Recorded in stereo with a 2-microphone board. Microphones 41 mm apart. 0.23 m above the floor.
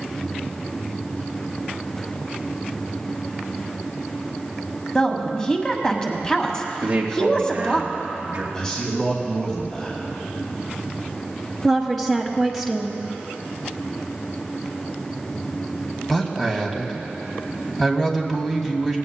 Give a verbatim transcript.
Though, when he got back to the palace, he was a dog. I see a lot more than that. Lawford sat quite still. But, I added, I rather believe you wish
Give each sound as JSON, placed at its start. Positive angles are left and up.
{"t": 5.0, "sound": "a woman speaking", "side_deg": 20, "distance_m": 1.3}
{"t": 6.8, "sound": "a man speaking", "side_deg": -35, "distance_m": 3.0}
{"t": 8.5, "sound": "a man speaking", "side_deg": 20, "distance_m": 1.7}
{"t": 11.6, "sound": "a woman speaking", "side_deg": 10, "distance_m": 1.0}
{"t": 16.1, "sound": "a man speaking", "side_deg": 5, "distance_m": 1.7}